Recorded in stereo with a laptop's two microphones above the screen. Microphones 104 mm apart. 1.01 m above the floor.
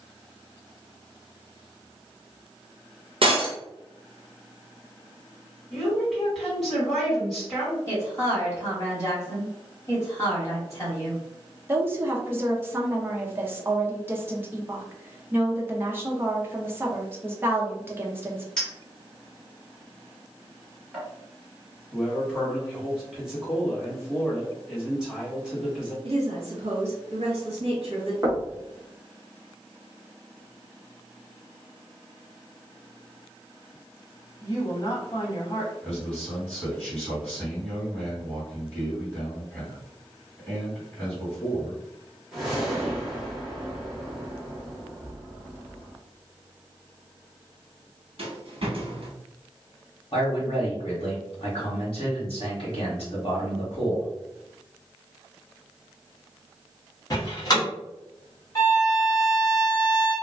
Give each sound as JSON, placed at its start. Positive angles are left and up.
{"t": 3.2, "sound": "breaking glass", "side_deg": -60, "distance_m": 0.7}
{"t": 5.7, "sound": "a woman speaking", "side_deg": 0, "distance_m": 1.7}
{"t": 7.9, "sound": "a woman speaking", "side_deg": 30, "distance_m": 1.4}
{"t": 11.7, "sound": "a woman speaking", "side_deg": -20, "distance_m": 0.5}
{"t": 18.6, "sound": "a clink", "side_deg": 5, "distance_m": 1.7}
{"t": 21.9, "sound": "a man speaking", "side_deg": -5, "distance_m": 1.4}
{"t": 26.0, "sound": "a woman speaking", "side_deg": -60, "distance_m": 1.1}
{"t": 28.2, "sound": "knocking", "side_deg": -35, "distance_m": 0.8}
{"t": 34.4, "sound": "a woman speaking", "side_deg": 40, "distance_m": 0.9}
{"t": 35.8, "sound": "a man speaking", "side_deg": 10, "distance_m": 1.8}
{"t": 42.3, "sound": "a whoosh", "side_deg": 0, "distance_m": 0.9}
{"t": 48.2, "sound": "a rattle", "side_deg": -60, "distance_m": 0.9}
{"t": 50.1, "sound": "a man speaking", "side_deg": 55, "distance_m": 1.3}
{"t": 57.1, "sound": "a door slam", "side_deg": 40, "distance_m": 0.9}
{"t": 58.5, "sound": "a violin", "side_deg": 30, "distance_m": 1.4}